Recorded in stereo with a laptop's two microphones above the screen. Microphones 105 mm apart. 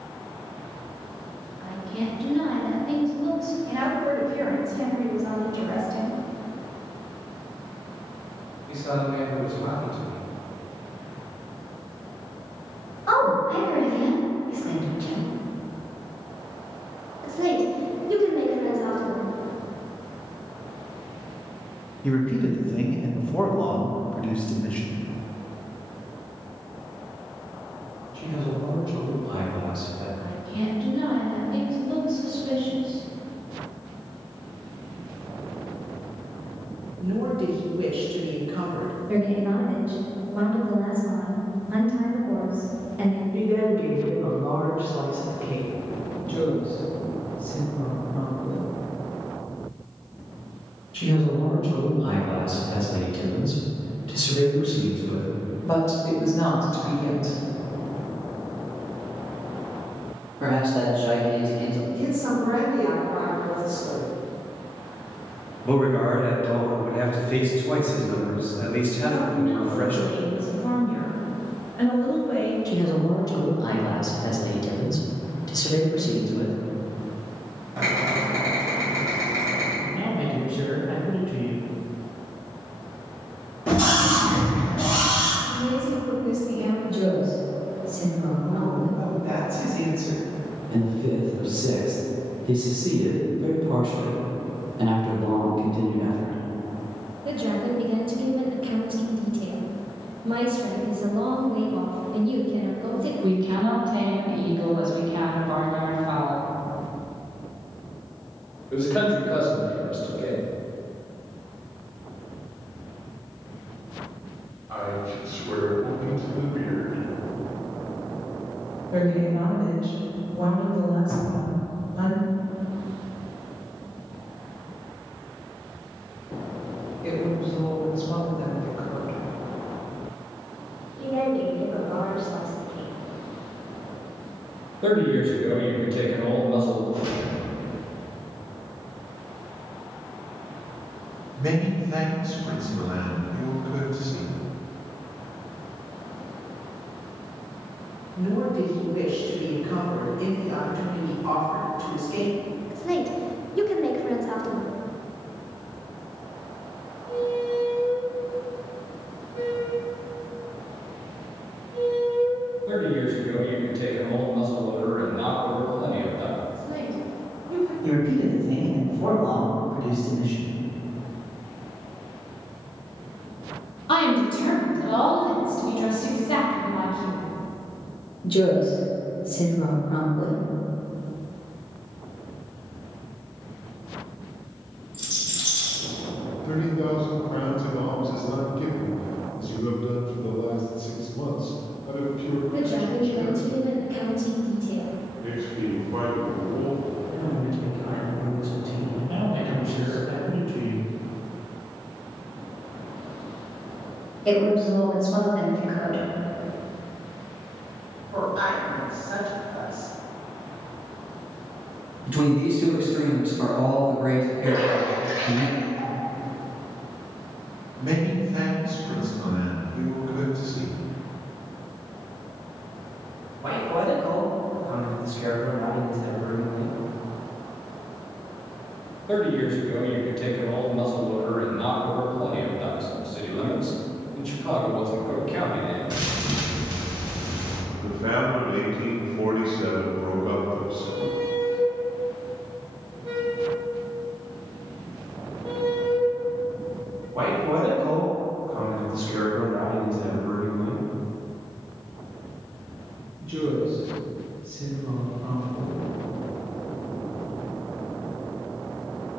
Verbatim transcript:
I can't deny that things looked... In outward appearance, Henry was uninteresting. You saw the man who was talking to me. Oh, I heard of him, exclaimed Jim. Slate, you can make friends afterward. He repeated the thing, and before long produced submission. She has a large little eyeglass head. I can't deny that things look suspicious. Nor did he wish to be encumbered. Sergei Ivanovich wound up the last line, untied the horse, and he then gave him a large slice of cake. Jules, she has a large little eyeglass, as Lady Timmins, to survey your sleeves with. But it was not to be yet. Perhaps that Chinese Kinzel. Get some brandy out, cried breathlessly. Beauregard at dawn would have to face twice his numbers, at least half of whom were fresh. The lane was a farmyard, and a little way. She has a large little eyeglass, as Lady Timmins, to survey proceedings with. Now, my dear sir, I put it to you. Amazing quickness, the amateurs. Oh, that's his answer. In the fifth or sixth, they succeeded very partially, and after long continued effort. The dragon began to give an account in detail. My strength is a long way off, and you cannot go with it. We cannot tame an eagle as we can a barnyard fowl. It was country custom of yours to get. I should swear it won't be to the beard. Sergei Ivanovich wound up the last line. Un- it would resolve and smother them if it could. He then gave him a large slice of cake. Thirty years ago, you could take an old muzzled. Many thanks, Prince Milan, for your courtesy. Nor did he wish to be encumbered if the opportunity offered to escape. Slate, you can make friends afterward. Thirty years ago, you could take an old muzzleloader and knock over plenty of them. Slate, you can... He repeated the thing, and before long, produced submission. I am determined, at all events, to be dressed exactly like you. Juris, Sinra promptly. Thirty thousand crowns in alms is not a gift, as you have done for the last six months, out of pure Christian charity. The dragon began to give an account in detail. Makes me quite a fool. I don't want to take Iron Ruby's routine. Now, my dear sir, I put it to you. It would absorb and smother them if it could. For iron is such a fuss. Between these two extremes are all the great Many, Many thanks, Prince Milan, for your courtesy. Quite poetical, commented the Scarecrow, nodding his head approvingly. Thirty years ago, you could take an old muzzleloader and knock over plenty of ducks in the city limits. And Chicago wasn't Cook County then. The famine of eighteen forty-seven broke up those cities. Quite poetical, commented the Scarecrow, nodding his head approvingly. Jules, Sinra promptly.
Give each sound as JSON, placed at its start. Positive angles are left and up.
{"t": 1.6, "sound": "a woman speaking", "side_deg": 0, "distance_m": 0.7}
{"t": 3.7, "sound": "a woman speaking", "side_deg": -35, "distance_m": 1.1}
{"t": 8.7, "sound": "a man speaking", "side_deg": 50, "distance_m": 1.2}
{"t": 13.1, "sound": "a woman speaking", "side_deg": 30, "distance_m": 1.1}
{"t": 17.2, "sound": "a woman speaking", "side_deg": -40, "distance_m": 1.2}
{"t": 22.0, "sound": "a man speaking", "side_deg": 10, "distance_m": 0.6}
{"t": 28.1, "sound": "a man speaking", "side_deg": -50, "distance_m": 1.1}
{"t": 30.2, "sound": "a woman speaking", "side_deg": -60, "distance_m": 1.7}
{"t": 37.0, "sound": "a woman speaking", "side_deg": -65, "distance_m": 0.7}
{"t": 39.1, "sound": "a woman speaking", "side_deg": -20, "distance_m": 0.7}
{"t": 43.3, "sound": "a woman speaking", "side_deg": -20, "distance_m": 0.7}
{"t": 46.2, "sound": "a woman speaking", "side_deg": 15, "distance_m": 0.6}
{"t": 50.9, "sound": "a man speaking", "side_deg": 55, "distance_m": 1.1}
{"t": 55.6, "sound": "a woman speaking", "side_deg": 30, "distance_m": 1.1}
{"t": 60.4, "sound": "a man speaking", "side_deg": -50, "distance_m": 0.9}
{"t": 61.9, "sound": "a woman speaking", "side_deg": -50, "distance_m": 1.5}
{"t": 65.6, "sound": "a man speaking", "side_deg": 15, "distance_m": 0.7}
{"t": 69.0, "sound": "a woman speaking", "side_deg": 20, "distance_m": 0.7}
{"t": 72.7, "sound": "a man speaking", "side_deg": 40, "distance_m": 0.7}
{"t": 77.8, "sound": "typing on a keyboard", "side_deg": -35, "distance_m": 1.0}
{"t": 79.8, "sound": "a man speaking", "side_deg": -10, "distance_m": 0.7}
{"t": 83.7, "sound": "a scream", "side_deg": 10, "distance_m": 1.0}
{"t": 85.4, "sound": "a woman speaking", "side_deg": -45, "distance_m": 1.3}
{"t": 86.8, "sound": "a woman speaking", "side_deg": -60, "distance_m": 1.4}
{"t": 88.4, "sound": "a woman speaking", "side_deg": -25, "distance_m": 1.3}
{"t": 90.7, "sound": "a man speaking", "side_deg": -55, "distance_m": 0.8}
{"t": 97.2, "sound": "a woman speaking", "side_deg": -60, "distance_m": 0.5}
{"t": 103.2, "sound": "a woman speaking", "side_deg": -50, "distance_m": 0.6}
{"t": 108.7, "sound": "a man speaking", "side_deg": 15, "distance_m": 1.2}
{"t": 114.7, "sound": "a man speaking", "side_deg": -30, "distance_m": 1.0}
{"t": 118.9, "sound": "a woman speaking", "side_deg": -50, "distance_m": 1.3}
{"t": 121.1, "sound": "a cupboard door", "side_deg": 25, "distance_m": 0.6}
{"t": 127.0, "sound": "a woman speaking", "side_deg": 15, "distance_m": 1.4}
{"t": 131.0, "sound": "a woman speaking", "side_deg": 0, "distance_m": 0.8}
{"t": 134.8, "sound": "a man speaking", "side_deg": -70, "distance_m": 1.3}
{"t": 136.9, "sound": "a whoosh", "side_deg": -60, "distance_m": 1.3}
{"t": 141.4, "sound": "a man speaking", "side_deg": -35, "distance_m": 1.2}
{"t": 148.2, "sound": "a woman speaking", "side_deg": -35, "distance_m": 1.8}
{"t": 152.7, "sound": "a woman speaking", "side_deg": 5, "distance_m": 0.5}
{"t": 157.1, "sound": "a squeak", "side_deg": -55, "distance_m": 1.1}
{"t": 162.7, "sound": "a man speaking", "side_deg": -40, "distance_m": 1.1}
{"t": 166.5, "sound": "a woman speaking", "side_deg": -45, "distance_m": 1.5}
{"t": 167.8, "sound": "a man speaking", "side_deg": -40, "distance_m": 1.2}
{"t": 173.9, "sound": "a woman speaking", "side_deg": 55, "distance_m": 0.7}
{"t": 178.2, "sound": "a woman speaking", "side_deg": 60, "distance_m": 0.8}
{"t": 184.9, "sound": "a rattle", "side_deg": -60, "distance_m": 1.4}
{"t": 186.4, "sound": "a man speaking", "side_deg": 65, "distance_m": 0.8}
{"t": 192.5, "sound": "a woman speaking", "side_deg": -30, "distance_m": 1.4}
{"t": 195.2, "sound": "a man speaking", "side_deg": -55, "distance_m": 1.3}
{"t": 197.1, "sound": "a man speaking", "side_deg": -35, "distance_m": 1.1}
{"t": 199.0, "sound": "a man speaking", "side_deg": -80, "distance_m": 1.2}
{"t": 204.2, "sound": "a woman speaking", "side_deg": 5, "distance_m": 1.1}
{"t": 208.1, "sound": "a woman speaking", "side_deg": -65, "distance_m": 1.6}
{"t": 212.1, "sound": "a man speaking", "side_deg": -15, "distance_m": 0.9}
{"t": 214.4, "sound": "a splash", "side_deg": -30, "distance_m": 0.9}
{"t": 217.8, "sound": "a man speaking", "side_deg": -55, "distance_m": 1.2}
{"t": 223.4, "sound": "a man speaking", "side_deg": -35, "distance_m": 1.5}
{"t": 229.1, "sound": "a man speaking", "side_deg": 5, "distance_m": 0.7}
{"t": 235.9, "sound": "a thud", "side_deg": -50, "distance_m": 0.8}
{"t": 237.7, "sound": "a man speaking", "side_deg": -55, "distance_m": 0.9}
{"t": 240.8, "sound": "a squeak", "side_deg": -65, "distance_m": 1.7}
{"t": 247.2, "sound": "a man speaking", "side_deg": -55, "distance_m": 1.5}
{"t": 253.2, "sound": "a woman speaking", "side_deg": -25, "distance_m": 1.0}